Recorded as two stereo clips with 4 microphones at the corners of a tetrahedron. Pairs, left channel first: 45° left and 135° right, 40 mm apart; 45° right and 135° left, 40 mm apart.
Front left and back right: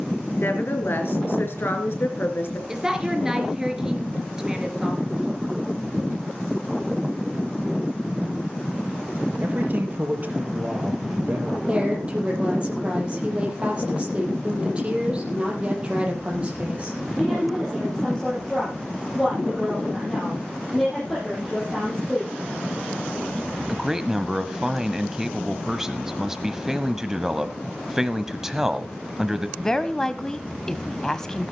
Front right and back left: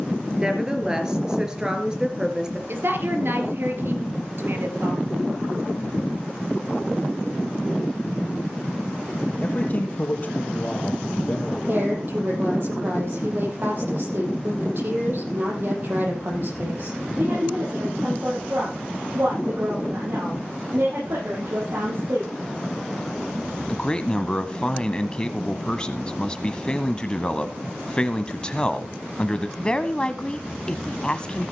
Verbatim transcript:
Nevertheless, so strong is their purpose that... Is that your knife, Harry King? Demanded Paul. Everything for which we long is better. There, to their glad surprise, he lay fast asleep, with the tears not yet dried upon his face. He had administered some sort of drug. What, the girl did not know, and it had put her into a sound sleep. A great number of fine and capable persons must be failing to develop, failing to tell, under the... Very likely, if we ask him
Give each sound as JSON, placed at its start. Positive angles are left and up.
{"t": 0.4, "sound": "a woman speaking", "azimuth_deg": 60, "distance_m": 3.5}
{"t": 2.7, "sound": "a woman speaking", "azimuth_deg": 150, "distance_m": 3.5}
{"t": 9.4, "sound": "a man speaking", "azimuth_deg": -95, "distance_m": 4.5}
{"t": 11.7, "sound": "a woman speaking", "azimuth_deg": 165, "distance_m": 5.0}
{"t": 17.2, "sound": "a woman speaking", "azimuth_deg": 130, "distance_m": 9.5}
{"t": 23.7, "sound": "a man speaking", "azimuth_deg": -75, "distance_m": 1.0}
{"t": 29.6, "sound": "a woman speaking", "azimuth_deg": -15, "distance_m": 1.1}